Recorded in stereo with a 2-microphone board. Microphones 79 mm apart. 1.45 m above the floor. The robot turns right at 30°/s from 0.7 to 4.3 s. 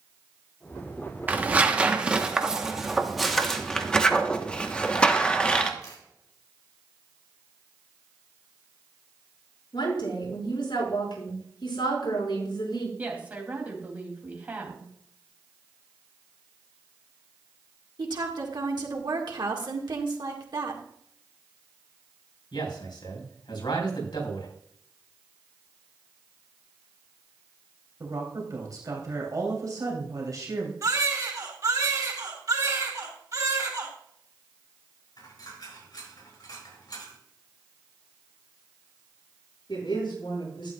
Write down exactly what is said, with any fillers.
One day, when he was out walking, he saw a girl named Zali. Yes, I rather believe we have. He talked of going to the workhouse and things like that. Yes, I said, as right as the devil would. The robber belts got there all of a sudden by the sheer... It is one of this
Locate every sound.
1.3 s tearing paper: 20° right (ahead or behind), 0.9 m; by 5.7 s 15° left (ahead or behind), 0.9 m
5.8 s a camera shutter: 50° left (ahead or behind), 2.5 m
9.7 s a woman speaking: 85° left, 6 m
13.0 s a woman speaking: 20° right (ahead or behind), 3 m
18.0 s a woman speaking: 65° right (ahead or behind), 1.9 m
22.5 s a man speaking: 85° left, 4.5 m
28.0 s a woman speaking: 50° right (ahead or behind), 3 m
30.8 s a baby crying: 45° right (ahead or behind), 3 m
35.2 s a dropped coin: 60° left (ahead or behind), 6.5 m
39.7 s a woman speaking: 90° left, 6.5 m